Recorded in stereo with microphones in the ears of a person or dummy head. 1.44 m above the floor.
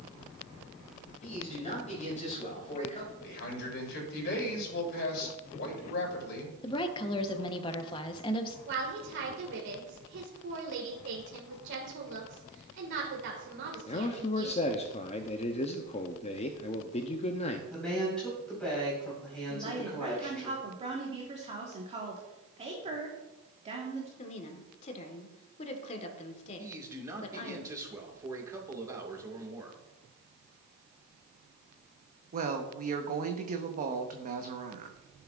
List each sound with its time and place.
1.2 s a man speaking: 40° left (ahead or behind), 4 m
3.2 s a man speaking: 55° left (ahead or behind), 3.5 m
6.6 s a woman speaking: 25° left (ahead or behind), 1.0 m
8.7 s a woman speaking: 65° right (ahead or behind), 1.8 m
13.9 s a man speaking: 35° left (ahead or behind), 0.7 m
17.7 s a woman speaking: 10° left (ahead or behind), 4.5 m
19.5 s a woman speaking: 25° right (ahead or behind), 1.5 m
24.2 s a woman speaking: 35° left (ahead or behind), 1.4 m
26.6 s a man speaking: 20° right (ahead or behind), 1.8 m
32.3 s a woman speaking: 40° right (ahead or behind), 1.1 m